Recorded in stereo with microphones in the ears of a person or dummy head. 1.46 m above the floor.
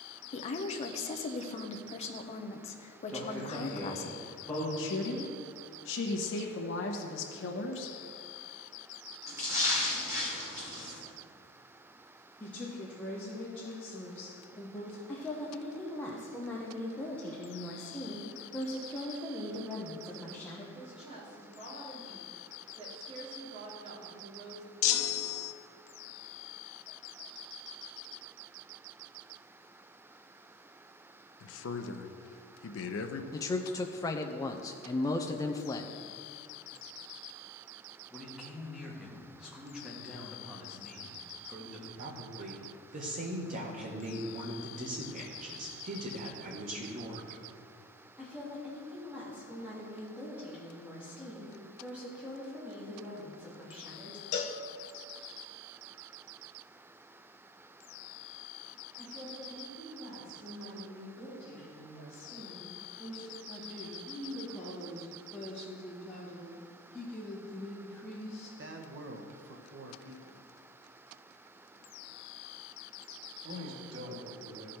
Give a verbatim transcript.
The Irish were excessively fond of personal ornaments, which on iconoclasm. Oh, should he? Should he save the lives of his killers? You took your trays of it, chancellors, and both. I feel that anything less will neither rehabilitate me nor esteem, nor secure for me the remnants of my shadow. His chest is brought out of heat that scarcely brought it up from the rows of and further, he bade every. The troops took fright at once, and most of them fled. When it came near him, Scrooge bent down upon his knee, for the probably the same doubt had made one of the disadvantages hinted at by Mister York. I feel that anything less will neither rehabilitate me nor esteem, nor secure for me the remnants of my shadows. I feel that anything less will neither rehabilitate me nor esteem, nor secure for me the remnants of my shadows. He giveth the increase that world for poor people. Only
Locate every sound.
0.3 s a woman speaking: 35° left (ahead or behind), 0.6 m
3.1 s a man speaking: 5° left (ahead or behind), 1.9 m
4.8 s a woman speaking: 75° left (ahead or behind), 0.9 m
9.3 s a splash: 20° right (ahead or behind), 2.5 m
12.4 s a woman speaking: 5° left (ahead or behind), 1.7 m
15.1 s a woman speaking: 5° left (ahead or behind), 1.0 m
20.7 s a woman speaking: 40° right (ahead or behind), 3 m
24.8 s a chime: 45° left (ahead or behind), 0.8 m
31.4 s a man speaking: 70° left (ahead or behind), 0.7 m
33.3 s a man speaking: 20° left (ahead or behind), 0.6 m
38.1 s a man speaking: 5° right (ahead or behind), 1.7 m
42.0 s a woman speaking: 45° right (ahead or behind), 1.5 m
48.2 s a woman speaking: 10° right (ahead or behind), 3.5 m
54.3 s a cowbell: 60° left (ahead or behind), 0.7 m
59.0 s a woman speaking: 5° left (ahead or behind), 3.5 m
63.5 s a woman speaking: centre (ahead or behind), 2 m
68.6 s a man speaking: 70° right (ahead or behind), 1.1 m
73.4 s a man speaking: 65° right (ahead or behind), 2.5 m